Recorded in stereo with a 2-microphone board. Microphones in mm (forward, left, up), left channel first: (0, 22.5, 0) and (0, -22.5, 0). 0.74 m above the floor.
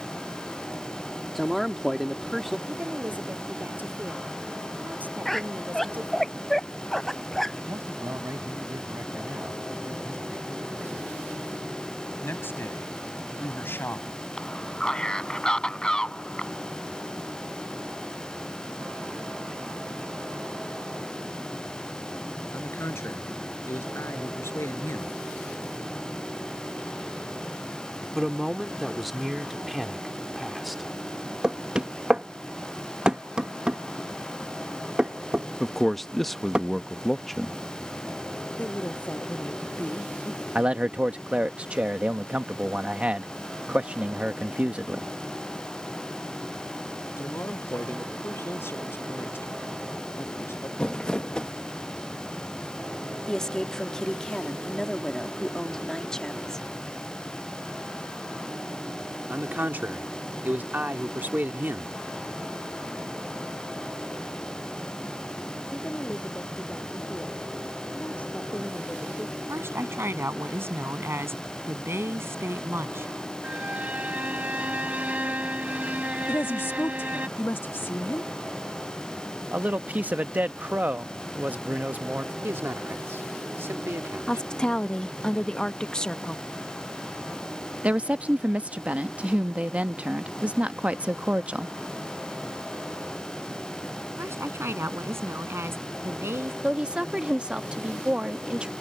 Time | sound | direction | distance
1.4 | a man speaking | centre (ahead or behind) | ?
2.7 | a woman speaking | 40° right (ahead or behind) | ?
5.2 | a squeak | 10° left (ahead or behind) | ?
7.7 | a man speaking | 65° right (ahead or behind) | ?
12.2 | a man speaking | 60° left (ahead or behind) | ?
14.4 | a man speaking | 15° left (ahead or behind) | ?
22.5 | a man speaking | 80° left | ?
28.1 | a man speaking | 5° right (ahead or behind) | ?
31.4 | knocking | 20° right (ahead or behind) | ?
35.6 | a man speaking | 5° left (ahead or behind) | ?
38.6 | a woman speaking | 40° left (ahead or behind) | ?
40.5 | a man speaking | 30° right (ahead or behind) | ?
47.2 | a man speaking | 65° left (ahead or behind) | ?
50.8 | crumpling | 20° left (ahead or behind) | ?
53.3 | a woman speaking | 15° left (ahead or behind) | ?
59.3 | a man speaking | 50° right (ahead or behind) | ?
65.7 | a woman speaking | 30° left (ahead or behind) | ?
69.5 | a woman speaking | 65° right (ahead or behind) | ?
73.4 | a violin | 35° right (ahead or behind) | ?
76.3 | a woman speaking | 55° left (ahead or behind) | ?
79.5 | a man speaking | 40° right (ahead or behind) | ?
82.4 | a man speaking | 65° right (ahead or behind) | ?
84.3 | a woman speaking | 15° left (ahead or behind) | ?
87.8 | a woman speaking | 30° right (ahead or behind) | ?
94.2 | a woman speaking | 70° right (ahead or behind) | ?
96.6 | a woman speaking | 25° right (ahead or behind) | ?